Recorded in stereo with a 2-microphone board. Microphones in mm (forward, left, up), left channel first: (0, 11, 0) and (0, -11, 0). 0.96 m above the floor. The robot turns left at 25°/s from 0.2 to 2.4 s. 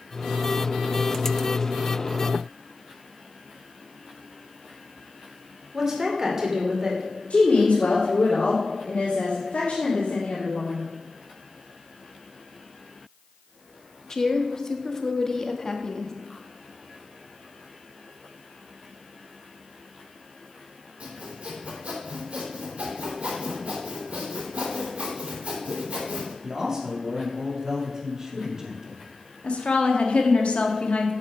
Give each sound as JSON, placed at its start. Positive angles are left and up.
{"t": 5.7, "sound": "a woman speaking", "side_deg": -20, "distance_m": 2.5}
{"t": 7.3, "sound": "a woman speaking", "side_deg": 80, "distance_m": 2.5}
{"t": 14.1, "sound": "a woman speaking", "side_deg": 30, "distance_m": 1.3}
{"t": 21.0, "sound": "sawing", "side_deg": -75, "distance_m": 3.5}
{"t": 26.4, "sound": "a man speaking", "side_deg": -30, "distance_m": 2.5}
{"t": 29.4, "sound": "a woman speaking", "side_deg": 65, "distance_m": 1.6}